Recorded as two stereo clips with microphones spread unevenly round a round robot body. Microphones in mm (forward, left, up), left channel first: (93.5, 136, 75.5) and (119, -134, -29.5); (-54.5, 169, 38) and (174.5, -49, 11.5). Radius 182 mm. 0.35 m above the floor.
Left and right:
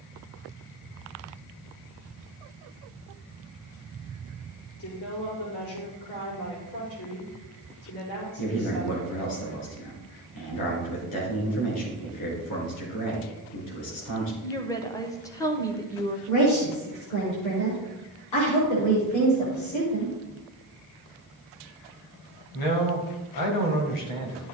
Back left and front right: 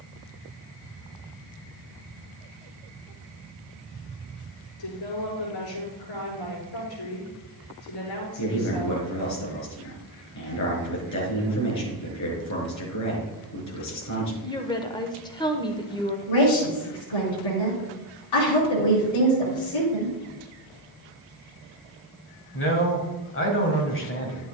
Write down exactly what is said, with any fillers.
You're very welcome for else the Rostinger, and armed with definite information, he appeared before Mister Gray, who, to his astonishment... Your red eyes tell me that you are... Gracious, exclaimed Brenda. I hope that we have things that will suit them. No, I don't understand it.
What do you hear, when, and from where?
4.8 s a woman speaking: 140° left, 5.5 m
8.4 s a man speaking: 100° left, 5 m
14.4 s a woman speaking: 155° right, 0.9 m
16.3 s a woman speaking: 140° left, 4.5 m
22.5 s a man speaking: 90° left, 2.5 m